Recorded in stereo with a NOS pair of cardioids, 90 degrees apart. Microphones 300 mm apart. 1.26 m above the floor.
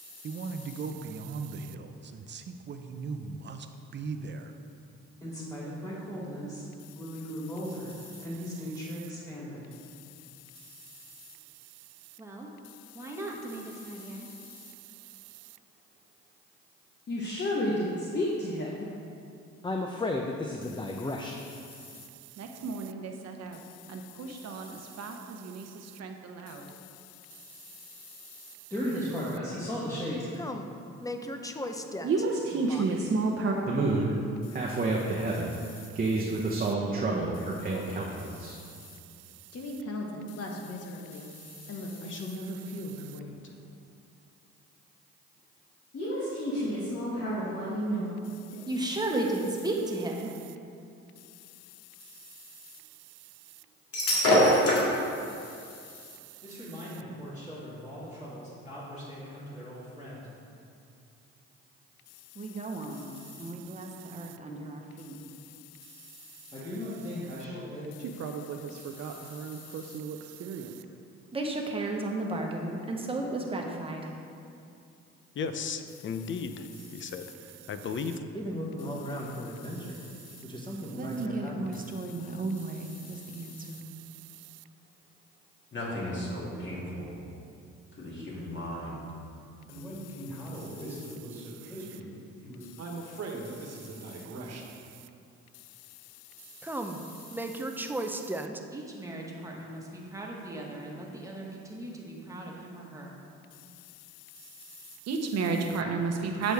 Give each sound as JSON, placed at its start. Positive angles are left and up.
{"t": 0.2, "sound": "a man speaking", "azimuth_deg": -40, "distance_m": 0.6}
{"t": 5.2, "sound": "a woman speaking", "azimuth_deg": 15, "distance_m": 3.0}
{"t": 12.2, "sound": "a woman speaking", "azimuth_deg": -10, "distance_m": 1.2}
{"t": 17.1, "sound": "a woman speaking", "azimuth_deg": 40, "distance_m": 1.0}
{"t": 19.6, "sound": "a man speaking", "azimuth_deg": 15, "distance_m": 0.5}
{"t": 22.4, "sound": "a woman speaking", "azimuth_deg": -60, "distance_m": 0.9}
{"t": 28.7, "sound": "a man speaking", "azimuth_deg": 10, "distance_m": 1.7}
{"t": 30.3, "sound": "a woman speaking", "azimuth_deg": 10, "distance_m": 0.6}
{"t": 32.0, "sound": "a woman speaking", "azimuth_deg": -45, "distance_m": 0.7}
{"t": 33.6, "sound": "a man speaking", "azimuth_deg": -30, "distance_m": 0.9}
{"t": 39.5, "sound": "a woman speaking", "azimuth_deg": 55, "distance_m": 1.3}
{"t": 42.0, "sound": "a woman speaking", "azimuth_deg": 45, "distance_m": 1.1}
{"t": 45.9, "sound": "a woman speaking", "azimuth_deg": 55, "distance_m": 2.0}
{"t": 48.7, "sound": "a woman speaking", "azimuth_deg": -15, "distance_m": 1.2}
{"t": 53.9, "sound": "breaking glass", "azimuth_deg": 55, "distance_m": 1.9}
{"t": 56.4, "sound": "a man speaking", "azimuth_deg": 25, "distance_m": 3.0}
{"t": 62.4, "sound": "a woman speaking", "azimuth_deg": -25, "distance_m": 1.1}
{"t": 66.5, "sound": "a man speaking", "azimuth_deg": 25, "distance_m": 1.7}
{"t": 68.0, "sound": "a woman speaking", "azimuth_deg": -55, "distance_m": 0.5}
{"t": 71.3, "sound": "a woman speaking", "azimuth_deg": -20, "distance_m": 1.1}
{"t": 75.3, "sound": "a man speaking", "azimuth_deg": 45, "distance_m": 0.5}
{"t": 78.3, "sound": "a man speaking", "azimuth_deg": 15, "distance_m": 1.4}
{"t": 81.0, "sound": "a woman speaking", "azimuth_deg": -30, "distance_m": 0.9}
{"t": 85.7, "sound": "a man speaking", "azimuth_deg": 40, "distance_m": 2.5}
{"t": 89.7, "sound": "a man speaking", "azimuth_deg": 10, "distance_m": 2.5}
{"t": 92.8, "sound": "a man speaking", "azimuth_deg": -60, "distance_m": 1.3}
{"t": 96.6, "sound": "a woman speaking", "azimuth_deg": -5, "distance_m": 0.5}
{"t": 98.7, "sound": "a woman speaking", "azimuth_deg": -10, "distance_m": 1.4}
{"t": 105.1, "sound": "a woman speaking", "azimuth_deg": -65, "distance_m": 1.0}